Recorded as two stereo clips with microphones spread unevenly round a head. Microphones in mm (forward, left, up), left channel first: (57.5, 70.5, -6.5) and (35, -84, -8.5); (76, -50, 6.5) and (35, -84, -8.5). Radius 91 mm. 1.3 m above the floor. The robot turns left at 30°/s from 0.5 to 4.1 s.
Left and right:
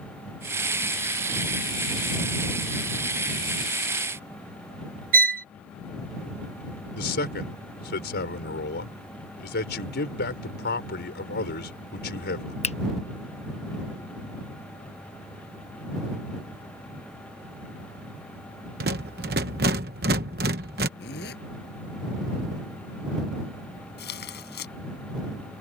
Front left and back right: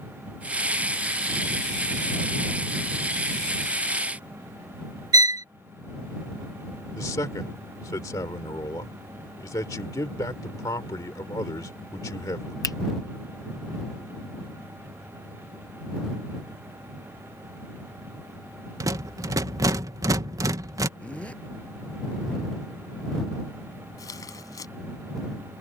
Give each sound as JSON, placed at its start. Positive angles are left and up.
{"t": 5.1, "sound": "a violin", "azimuth_deg": -145}
{"t": 7.0, "sound": "a man speaking", "azimuth_deg": 70}
{"t": 12.6, "sound": "a finger snap", "azimuth_deg": 30}
{"t": 18.8, "sound": "a rattle", "azimuth_deg": -140}
{"t": 21.0, "sound": "a zipper", "azimuth_deg": 120}
{"t": 24.0, "sound": "tearing paper", "azimuth_deg": 70}